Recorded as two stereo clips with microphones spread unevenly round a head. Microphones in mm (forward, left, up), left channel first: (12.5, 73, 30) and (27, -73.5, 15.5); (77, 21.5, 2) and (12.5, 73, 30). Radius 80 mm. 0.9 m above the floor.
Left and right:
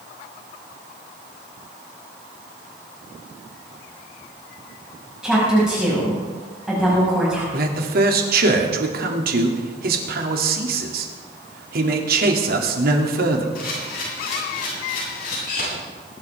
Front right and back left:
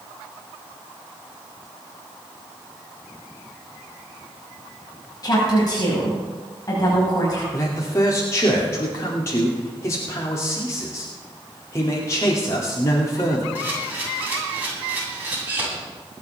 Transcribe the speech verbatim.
Chapter two, a double cortex. When the first church we come to, his power ceases. He may chase us no further.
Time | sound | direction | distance
5.2 | a woman speaking | straight ahead | 5.5 m
7.5 | a man speaking | 95° right | 2.5 m
13.6 | a camera shutter | 70° left | 7.5 m